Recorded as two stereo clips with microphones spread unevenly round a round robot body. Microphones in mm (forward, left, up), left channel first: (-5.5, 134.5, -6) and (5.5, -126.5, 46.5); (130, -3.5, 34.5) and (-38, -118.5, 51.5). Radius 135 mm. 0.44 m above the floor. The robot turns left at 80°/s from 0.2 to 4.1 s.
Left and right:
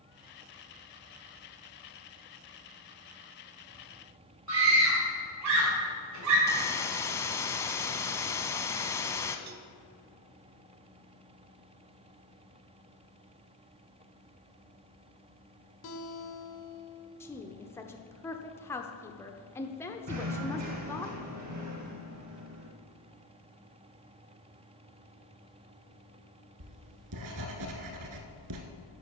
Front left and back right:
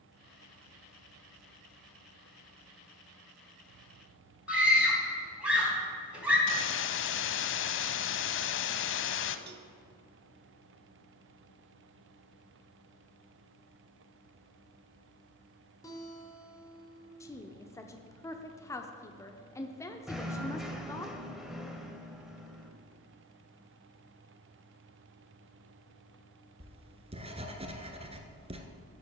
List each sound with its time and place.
4.5 s a scream: 60° right, 4 m
6.5 s a hiss: 10° left, 0.6 m
9.5 s a cowbell: 140° right, 0.7 m
15.8 s a guitar: 105° left, 1.1 m
17.2 s a woman speaking: 70° left, 0.7 m
20.1 s knocking: 55° right, 1.4 m
26.6 s writing: 85° right, 1.2 m